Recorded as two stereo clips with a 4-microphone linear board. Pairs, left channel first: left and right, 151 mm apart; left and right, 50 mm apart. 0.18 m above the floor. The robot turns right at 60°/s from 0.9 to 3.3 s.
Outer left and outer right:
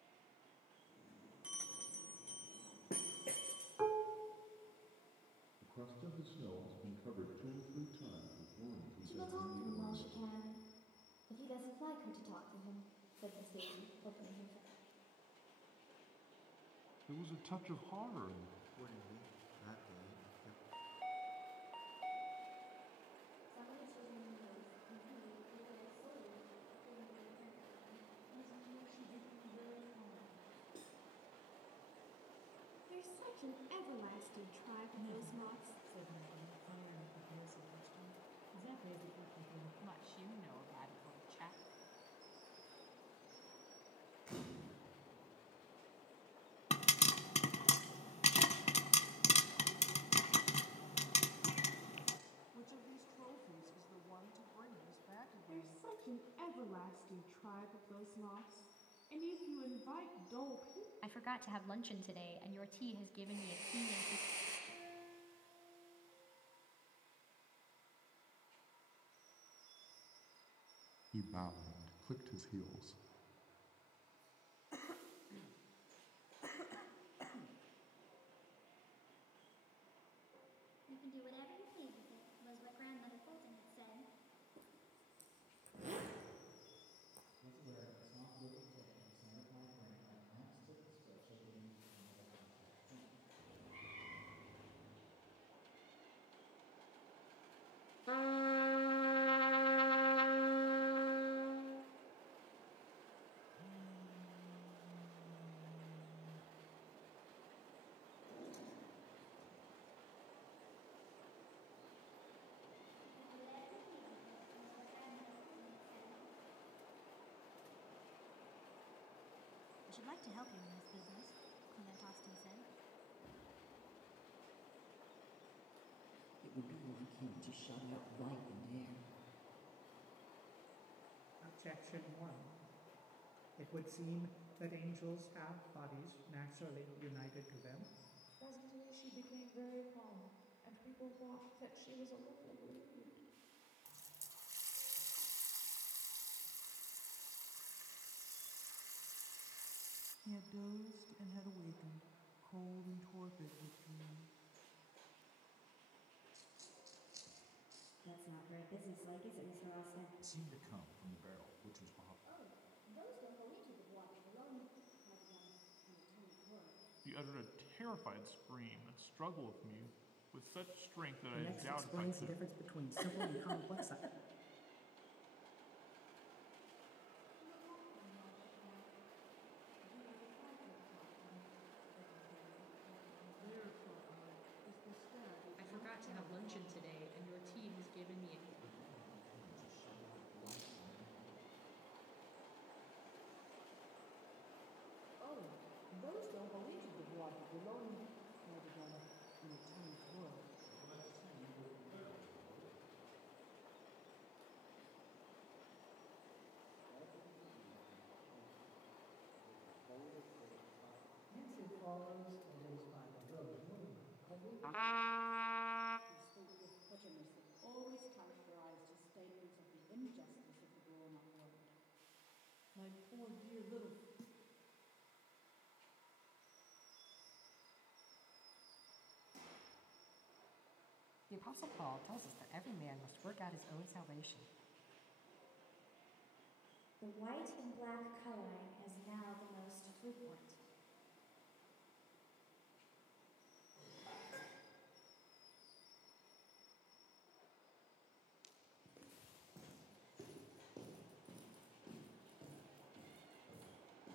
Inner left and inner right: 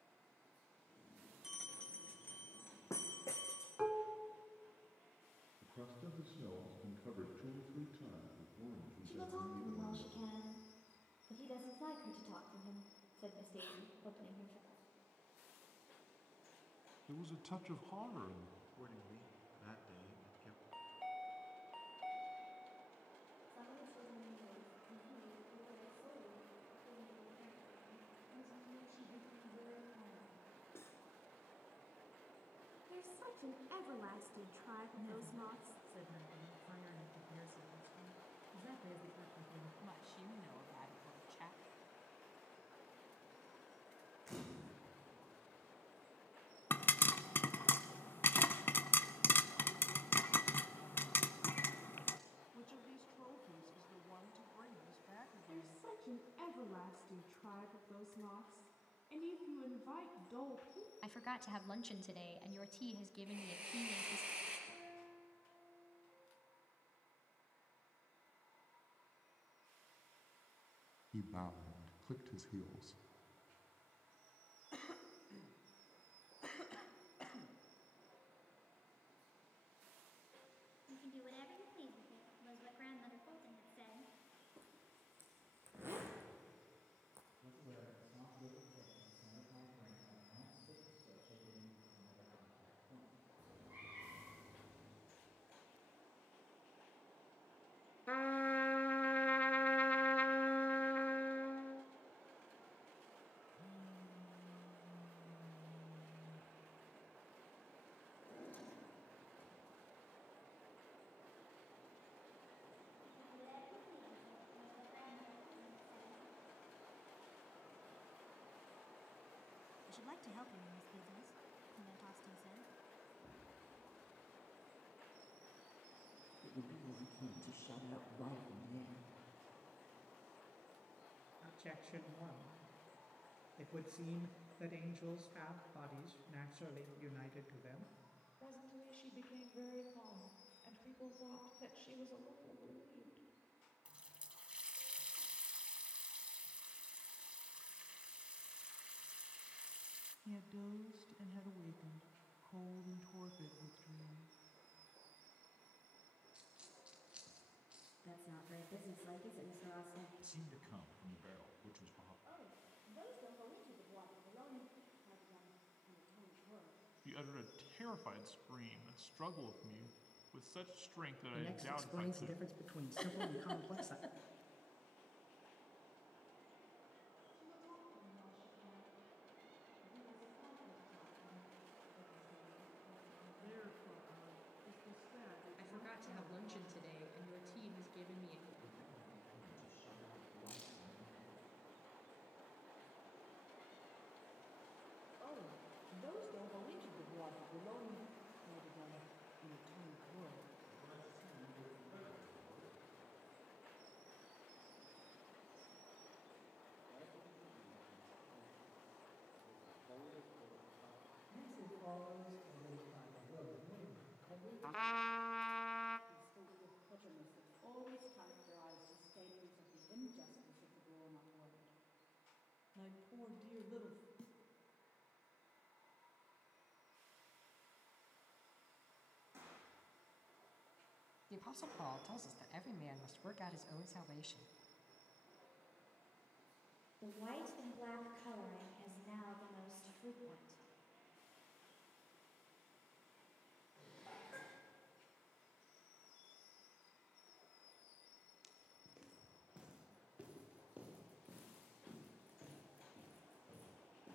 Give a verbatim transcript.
crust of the snow has been covered two or three times with worms. She will talk to him while she can. If he doesn't like her to talk to him, said Miss Daisy, opening her book. There was a touch of horror in it. Accordingly, that day, yep. Silence was in the house, confused, with a slowly, as if she became very quiet. There's such an everlasting tribe in those knots, said Maggie, wondering at the bear's suggestion. Exactly as it looked like him. Much you know about it, old chap. Which of these trophies is the one to bring us back again? There's such an everlasting tribe of those knots. And if you invite dull people... I forgot to have luncheon today, and your tea has given me a keen interest. He bowed and clicked his heels. You can do whatever you please with it, was what Grandmother Fulton had said. Look where it's not looking for the center of my brain, and not six, so taking another I should like to help you in this business, Clement Austin said. It would be like him to shut out right in the air. Objection one. It would seem that angels have bodies naturally united to them. Presently she became very calm, and people thought that she was a little relieved. He had dozed and had awakened, cold and torpid with dreams. That's not very businesslike, is it, Mister Austin? It seemed to come from the barrel, which was behind. Oh, those don't go into the water below, like them in the tiny wood. He uttered a terrified scream and struggled with me with such strength that I doubted if I could. Explains the difference between simple and complex. I forgot to have luncheon today, and your tea has given me a... Oh, those don't go into the water below me, like them in the tiny wood. Hence it follows, at least by the road, always characterized as statements of the injustice of the grown-up world. My poor dear little... The Apostle Paul tells us that every man must work out his own salvation. The white and black coloring is now the most frequent.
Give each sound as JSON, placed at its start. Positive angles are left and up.
{"t": 1.4, "sound": "a bell", "azimuth_deg": -10, "distance_m": 2.0}
{"t": 3.8, "sound": "dishes clattering", "side_deg": -15, "distance_m": 1.3}
{"t": 5.6, "sound": "a man speaking", "side_deg": -35, "distance_m": 3.5}
{"t": 9.1, "sound": "a woman speaking", "side_deg": 25, "distance_m": 5.0}
{"t": 13.6, "sound": "whispering", "side_deg": 45, "distance_m": 1.8}
{"t": 17.1, "sound": "a man speaking", "side_deg": -10, "distance_m": 1.2}
{"t": 18.6, "sound": "a man speaking", "side_deg": 25, "distance_m": 2.5}
{"t": 20.7, "sound": "a chime", "side_deg": 5, "distance_m": 0.8}
{"t": 23.5, "sound": "a woman speaking", "side_deg": -40, "distance_m": 9.5}
{"t": 28.3, "sound": "a woman speaking", "side_deg": -70, "distance_m": 4.0}
{"t": 30.8, "sound": "cutlery clinking", "side_deg": 60, "distance_m": 1.7}
{"t": 32.9, "sound": "a woman speaking", "side_deg": -55, "distance_m": 1.6}
{"t": 35.0, "sound": "a woman speaking", "side_deg": -45, "distance_m": 2.5}
{"t": 39.8, "sound": "a woman speaking", "side_deg": -5, "distance_m": 1.5}
{"t": 44.3, "sound": "a camera shutter", "side_deg": 5, "distance_m": 4.0}
{"t": 46.7, "sound": "a pop", "side_deg": 45, "distance_m": 0.6}
{"t": 52.5, "sound": "a woman speaking", "side_deg": 20, "distance_m": 1.3}
{"t": 55.5, "sound": "a woman speaking", "side_deg": 5, "distance_m": 1.4}
{"t": 61.0, "sound": "a woman speaking", "side_deg": 10, "distance_m": 1.0}
{"t": 63.3, "sound": "a hiss", "side_deg": -30, "distance_m": 5.0}
{"t": 64.7, "sound": "a guitar", "side_deg": 15, "distance_m": 6.5}
{"t": 71.1, "sound": "a man speaking", "side_deg": -5, "distance_m": 1.1}
{"t": 74.7, "sound": "a cough", "side_deg": 20, "distance_m": 1.0}
{"t": 80.9, "sound": "a woman speaking", "side_deg": 25, "distance_m": 2.5}
{"t": 84.6, "sound": "a zipper", "side_deg": -50, "distance_m": 3.0}
{"t": 87.4, "sound": "a man speaking", "side_deg": -80, "distance_m": 7.0}
{"t": 93.4, "sound": "a cat meowing", "side_deg": -40, "distance_m": 6.5}
{"t": 98.1, "sound": "a trumpet", "side_deg": 35, "distance_m": 0.9}
{"t": 103.5, "sound": "a phone buzzing", "side_deg": 45, "distance_m": 2.5}
{"t": 108.2, "sound": "a drawer", "side_deg": 40, "distance_m": 6.0}
{"t": 113.0, "sound": "a woman speaking", "side_deg": -65, "distance_m": 8.5}
{"t": 119.9, "sound": "a woman speaking", "side_deg": 5, "distance_m": 1.2}
{"t": 123.2, "sound": "a thud", "side_deg": 0, "distance_m": 6.5}
{"t": 126.4, "sound": "a woman speaking", "side_deg": 60, "distance_m": 4.0}
{"t": 131.4, "sound": "a man speaking", "side_deg": -20, "distance_m": 2.5}
{"t": 138.4, "sound": "a woman speaking", "side_deg": 20, "distance_m": 5.0}
{"t": 143.8, "sound": "a running tap", "side_deg": -20, "distance_m": 0.8}
{"t": 150.2, "sound": "a woman speaking", "side_deg": -20, "distance_m": 1.1}
{"t": 156.3, "sound": "a dropped coin", "side_deg": -20, "distance_m": 2.5}
{"t": 158.0, "sound": "a woman speaking", "side_deg": 40, "distance_m": 2.5}
{"t": 160.2, "sound": "a man speaking", "side_deg": -25, "distance_m": 1.3}
{"t": 162.2, "sound": "a woman speaking", "side_deg": -75, "distance_m": 5.0}
{"t": 167.1, "sound": "a man speaking", "side_deg": -10, "distance_m": 1.0}
{"t": 171.3, "sound": "a man speaking", "side_deg": 15, "distance_m": 1.7}
{"t": 173.0, "sound": "a giggle", "side_deg": 15, "distance_m": 1.4}
{"t": 177.3, "sound": "a woman speaking", "side_deg": -15, "distance_m": 7.5}
{"t": 183.4, "sound": "a woman speaking", "side_deg": -30, "distance_m": 1.9}
{"t": 185.6, "sound": "a woman speaking", "side_deg": 0, "distance_m": 3.0}
{"t": 188.5, "sound": "a woman speaking", "side_deg": 45, "distance_m": 5.5}
{"t": 190.5, "sound": "a crack", "side_deg": 40, "distance_m": 6.0}
{"t": 195.2, "sound": "a woman speaking", "side_deg": -20, "distance_m": 4.0}
{"t": 200.7, "sound": "a man speaking", "side_deg": -80, "distance_m": 8.0}
{"t": 206.9, "sound": "a man speaking", "side_deg": 40, "distance_m": 5.0}
{"t": 211.3, "sound": "a man speaking", "side_deg": 0, "distance_m": 10.0}
{"t": 214.6, "sound": "a trumpet", "side_deg": 10, "distance_m": 0.6}
{"t": 216.1, "sound": "a woman speaking", "side_deg": -35, "distance_m": 5.5}
{"t": 222.8, "sound": "a man speaking", "side_deg": -10, "distance_m": 4.5}
{"t": 224.2, "sound": "a snare drum", "side_deg": 25, "distance_m": 1.5}
{"t": 229.3, "sound": "a gunshot", "side_deg": -55, "distance_m": 7.5}
{"t": 231.3, "sound": "a man speaking", "side_deg": 10, "distance_m": 1.1}
{"t": 237.0, "sound": "a woman speaking", "side_deg": 15, "distance_m": 5.0}
{"t": 243.8, "sound": "dishes clattering", "side_deg": 20, "distance_m": 7.5}
{"t": 248.4, "sound": "footsteps", "side_deg": -5, "distance_m": 2.5}